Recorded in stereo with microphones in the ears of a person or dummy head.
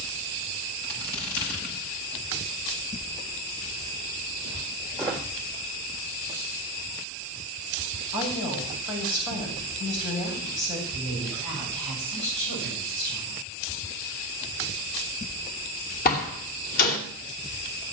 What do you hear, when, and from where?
0.8 s a squeak: 85° left, 8 m
5.0 s a thud: 5° left (ahead or behind), 1.4 m
8.1 s a woman speaking: 85° left, 7.5 m
10.9 s a woman speaking: 75° left (ahead or behind), 7.5 m
16.1 s a door slam: 50° left (ahead or behind), 2.5 m